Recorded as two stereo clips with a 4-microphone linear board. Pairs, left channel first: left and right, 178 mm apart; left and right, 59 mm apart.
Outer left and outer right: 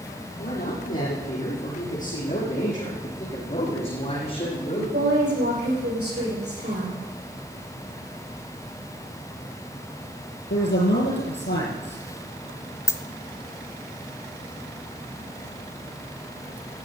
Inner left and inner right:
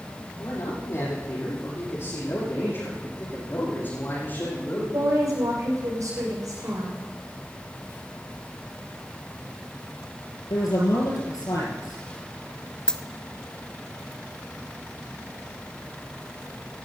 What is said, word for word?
See no danger. No reason why you shouldn't move. Boys walking through the streets town. There was a moment of silence.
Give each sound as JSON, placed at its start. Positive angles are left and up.
{"t": 0.4, "sound": "a man speaking", "side_deg": 55, "distance_m": 6.0}
{"t": 4.9, "sound": "a woman speaking", "side_deg": -70, "distance_m": 7.0}
{"t": 10.5, "sound": "a man speaking", "side_deg": 80, "distance_m": 6.5}
{"t": 12.9, "sound": "a dropped coin", "side_deg": 15, "distance_m": 1.0}